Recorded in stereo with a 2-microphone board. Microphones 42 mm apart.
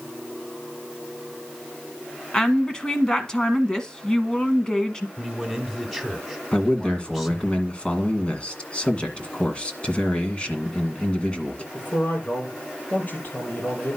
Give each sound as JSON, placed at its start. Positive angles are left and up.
{"t": 2.3, "sound": "a woman speaking", "side_deg": 20, "distance_m": 1.3}
{"t": 5.2, "sound": "a man speaking", "side_deg": 0, "distance_m": 1.6}
{"t": 6.5, "sound": "a man speaking", "side_deg": 25, "distance_m": 2.0}
{"t": 11.7, "sound": "a man speaking", "side_deg": 45, "distance_m": 5.0}